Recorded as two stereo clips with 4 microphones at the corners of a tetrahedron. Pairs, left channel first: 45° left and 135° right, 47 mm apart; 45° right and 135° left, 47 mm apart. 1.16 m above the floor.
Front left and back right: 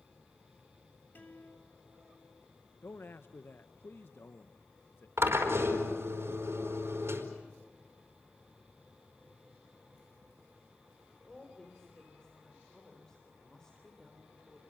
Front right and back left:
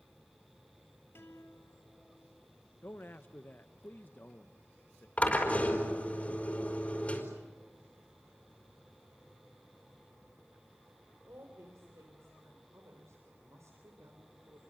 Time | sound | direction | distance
1.1 | a guitar | 5° right | 4 m
2.8 | a man speaking | 5° left | 0.7 m
5.2 | a drill | 105° right | 4.5 m
11.3 | a woman speaking | 120° left | 3.5 m